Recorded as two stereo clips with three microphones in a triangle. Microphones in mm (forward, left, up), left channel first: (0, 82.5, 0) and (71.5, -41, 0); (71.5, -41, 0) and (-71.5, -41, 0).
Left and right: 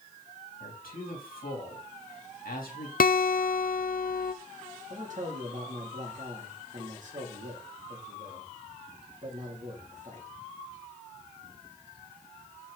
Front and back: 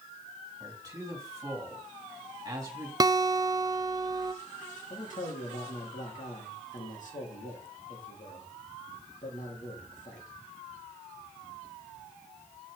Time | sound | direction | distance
0.6 | a man speaking | 110° left | 3.5 m
3.0 | a guitar | 120° left | 0.5 m
4.9 | a man speaking | 30° right | 2.5 m